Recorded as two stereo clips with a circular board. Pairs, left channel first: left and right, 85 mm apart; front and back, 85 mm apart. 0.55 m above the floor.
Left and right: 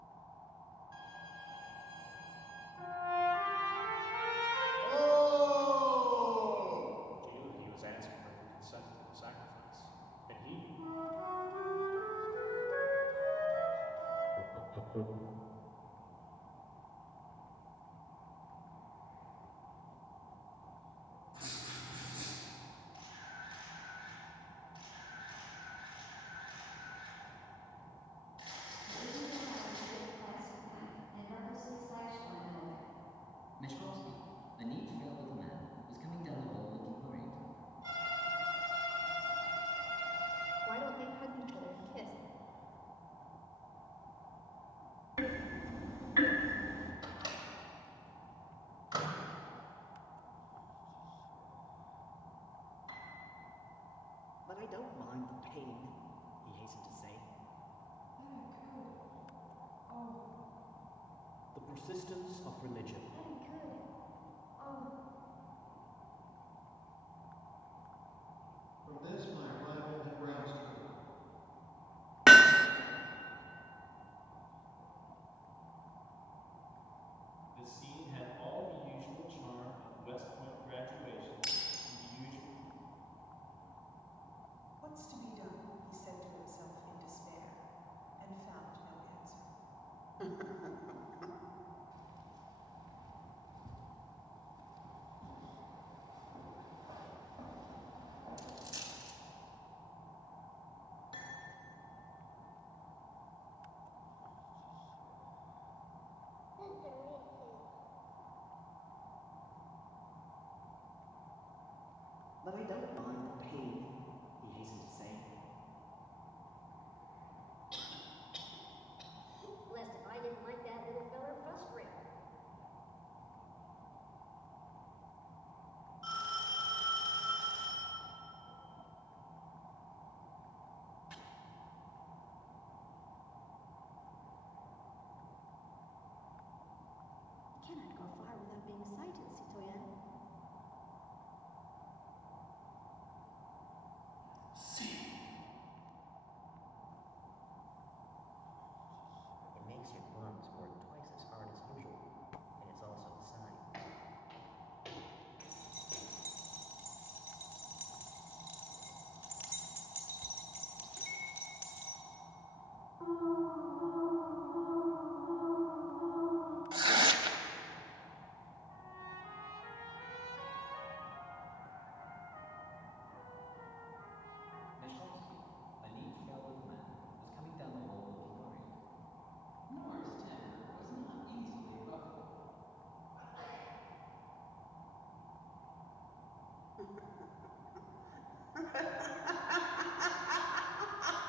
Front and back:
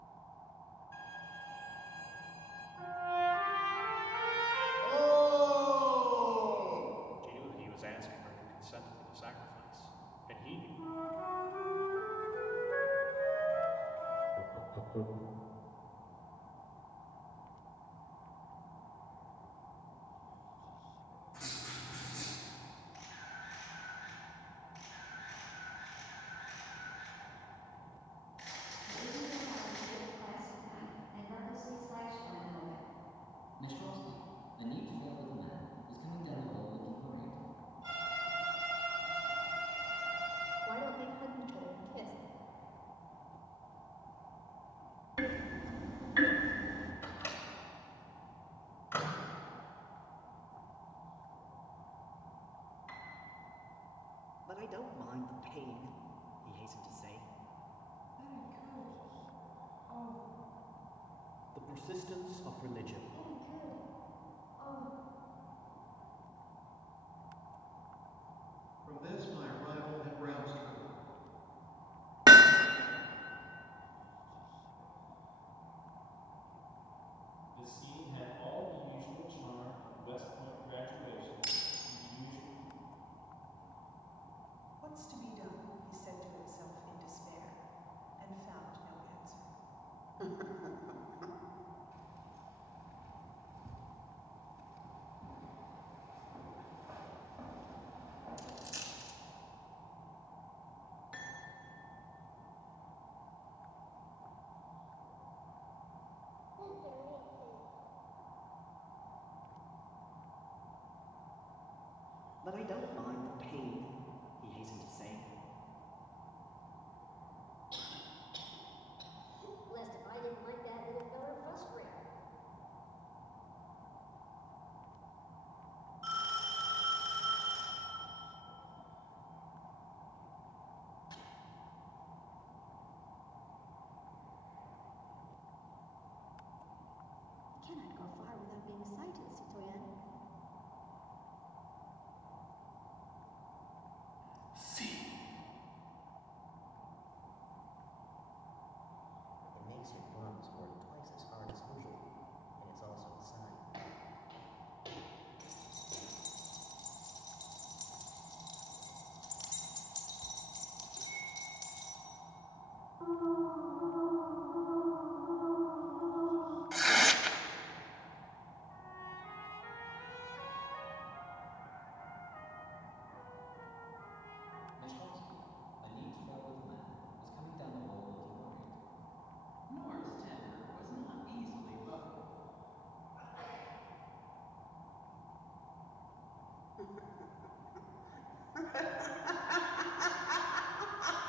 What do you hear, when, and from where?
0.9 s a violin: 65° right, 2.5 m
2.8 s a trumpet: 140° right, 5 m
4.8 s a shout: 140° right, 2.5 m
7.2 s a man speaking: 100° right, 2.0 m
10.8 s a flute: 70° right, 2.5 m
14.4 s laughter: 20° right, 0.8 m
21.3 s writing: 85° right, 5 m
22.9 s a camera shutter: 85° right, 5 m
28.9 s a woman speaking: 135° right, 4.5 m
33.6 s a man speaking: 10° right, 4.5 m
37.8 s a violin: 135° right, 5.5 m
40.6 s a woman speaking: 175° right, 2 m
45.2 s ticking: 145° right, 1.7 m
47.0 s a microwave: 65° right, 1.8 m
52.9 s a piano: 75° right, 2.5 m
54.5 s a man speaking: 150° left, 0.8 m
58.2 s a woman speaking: 125° right, 3.5 m
61.5 s a man speaking: 155° left, 1.1 m
63.1 s a woman speaking: 15° right, 3 m
68.9 s a man speaking: 120° right, 5 m
72.3 s hammering: 175° right, 0.6 m
77.5 s a man speaking: 15° right, 4.5 m
81.4 s breaking glass: 175° right, 2.5 m
84.8 s a woman speaking: 145° right, 3 m
90.2 s laughter: 170° left, 1.6 m
91.9 s keys jangling: 125° right, 2 m
98.4 s a dropped coin: 130° right, 1.6 m
101.1 s cutlery clinking: 105° right, 3 m
106.6 s a child speaking: 175° left, 1.0 m
112.4 s a man speaking: 95° right, 1.3 m
117.7 s a cough: 170° right, 2.5 m
119.7 s a woman speaking: 20° right, 2 m
126.0 s a phone ringing: 130° right, 4 m
131.1 s chopping: 10° right, 2 m
137.6 s a woman speaking: 150° left, 1.3 m
144.2 s whispering: 105° right, 3.5 m
149.6 s a man speaking: 20° right, 2 m
153.7 s footsteps: 170° left, 3.5 m; by 156.1 s 170° right, 5.5 m
155.4 s keys jangling: 20° right, 1.7 m
161.0 s a microwave: 15° right, 6 m
163.0 s an alarm: 165° right, 3 m
166.7 s tearing paper: 90° right, 0.7 m
168.7 s a trumpet: 55° right, 1.8 m
174.8 s a man speaking: 25° right, 3.5 m
179.7 s a woman speaking: 125° right, 4 m
183.2 s a sneeze: 65° right, 6 m
186.8 s laughter: 45° right, 2.0 m